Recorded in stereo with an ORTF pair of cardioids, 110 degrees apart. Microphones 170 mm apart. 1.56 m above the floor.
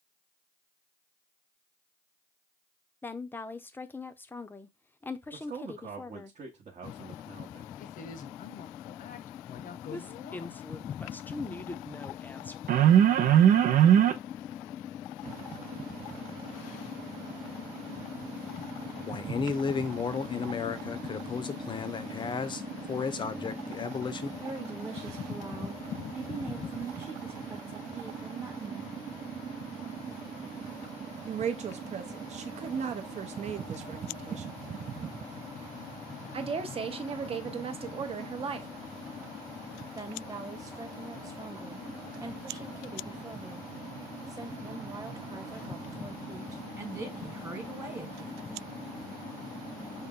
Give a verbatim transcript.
Then Dolly striking out strongly and pushing Kitty before her. Went straight to the house and the penalty. If it is an unlawful act, why not go this insolent question needed no answer. Why any living mortal in America could oppose a plan that has for its object the abolition. Very delicious pilau. Maybe made from the cheapest bits of beef and mutton. In Rachel's presence, she could not have first made this reputation. I dare say she never gave a domestic order in her life. Then Dolly striking out strongly and pushing Kitty before her, sent one wild cry for help toward the beach. And then he hurried away again.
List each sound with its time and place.
3.0 s a woman speaking: 10° left, 0.7 m
5.3 s a man speaking: 45° right, 1.0 m
7.8 s a woman speaking: 55° left, 0.9 m
9.9 s a woman speaking: 10° left, 0.7 m
12.7 s an alarm: 55° right, 0.7 m
19.1 s a man speaking: 30° left, 0.7 m
24.4 s a woman speaking: 20° right, 1.1 m
31.3 s a woman speaking: 45° right, 0.8 m
36.3 s a woman speaking: 35° right, 0.9 m
40.0 s a woman speaking: 20° right, 1.4 m
46.8 s a woman speaking: 15° right, 1.6 m